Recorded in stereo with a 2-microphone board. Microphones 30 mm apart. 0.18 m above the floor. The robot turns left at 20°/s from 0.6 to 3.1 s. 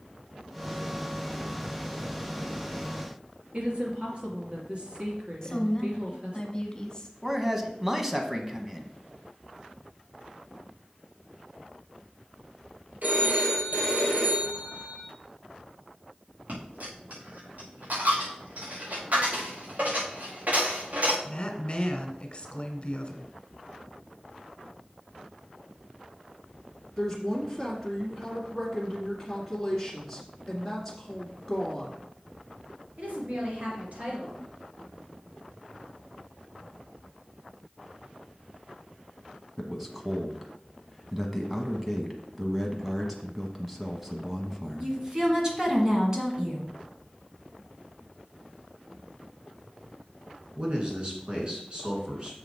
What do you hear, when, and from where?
3.5 s a woman speaking: 40° right (ahead or behind), 2.5 m
5.4 s a woman speaking: 25° left (ahead or behind), 1.5 m
7.2 s a man speaking: 10° right (ahead or behind), 1.0 m
13.0 s a phone ringing: 75° right (ahead or behind), 3 m
16.5 s a dropped coin: 70° right (ahead or behind), 4.5 m
21.2 s a woman speaking: 35° left (ahead or behind), 1.5 m
27.0 s a woman speaking: centre (ahead or behind), 2 m
33.0 s a woman speaking: 60° right (ahead or behind), 3.5 m
39.6 s a man speaking: 5° right (ahead or behind), 1.0 m
44.8 s a woman speaking: 20° right (ahead or behind), 1.9 m
50.5 s a man speaking: 35° right (ahead or behind), 2.5 m